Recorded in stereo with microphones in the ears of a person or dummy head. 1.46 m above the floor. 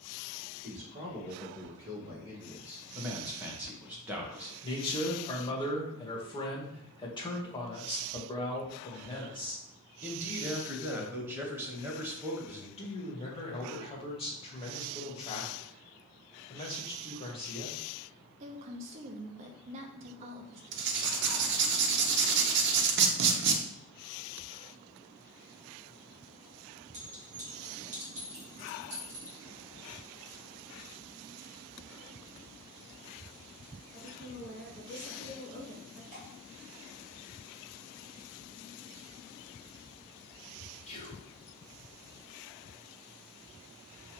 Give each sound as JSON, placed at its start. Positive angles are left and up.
{"t": 0.6, "sound": "a man speaking", "side_deg": -40, "distance_m": 1.7}
{"t": 2.9, "sound": "a man speaking", "side_deg": -10, "distance_m": 1.2}
{"t": 4.6, "sound": "a man speaking", "side_deg": 20, "distance_m": 1.1}
{"t": 10.0, "sound": "a man speaking", "side_deg": -15, "distance_m": 1.1}
{"t": 12.8, "sound": "a man speaking", "side_deg": 30, "distance_m": 1.2}
{"t": 18.4, "sound": "a woman speaking", "side_deg": -40, "distance_m": 0.7}
{"t": 20.7, "sound": "writing", "side_deg": -60, "distance_m": 0.9}
{"t": 26.9, "sound": "a clink", "side_deg": -35, "distance_m": 1.5}
{"t": 33.9, "sound": "a woman speaking", "side_deg": -45, "distance_m": 2.5}
{"t": 36.1, "sound": "dripping", "side_deg": -40, "distance_m": 2.0}
{"t": 40.9, "sound": "whispering", "side_deg": 35, "distance_m": 1.0}